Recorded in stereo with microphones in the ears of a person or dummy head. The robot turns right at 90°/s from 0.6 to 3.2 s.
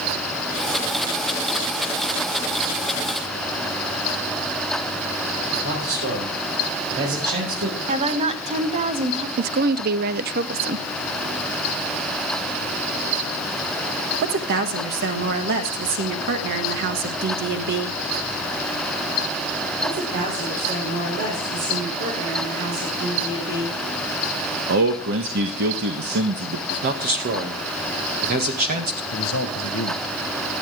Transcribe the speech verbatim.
Half the story. There's a chance to... Have I not ten thousand? It's going to be rather troublesome. What's a thousand or so, more or less, to the senior partner in the house of D D and B? What's a thousand or so, more or less, to the senior partner in the house of D D and B? Oh, Kerensky is guilty of the sins of the... Not destroy. It has a chance to resolve the union.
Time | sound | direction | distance
5.5 | a man speaking | 65° right (ahead or behind) | 5.5 m
7.9 | a woman speaking | 35° right (ahead or behind) | 1.5 m
9.4 | a woman speaking | 55° right (ahead or behind) | 0.5 m
14.2 | a woman speaking | 60° right (ahead or behind) | 1.4 m
19.8 | a woman speaking | 55° right (ahead or behind) | 5.5 m
24.7 | a man speaking | 55° right (ahead or behind) | 1.1 m
26.7 | a man speaking | 50° right (ahead or behind) | 2 m
29.1 | a man speaking | 85° left | 1.5 m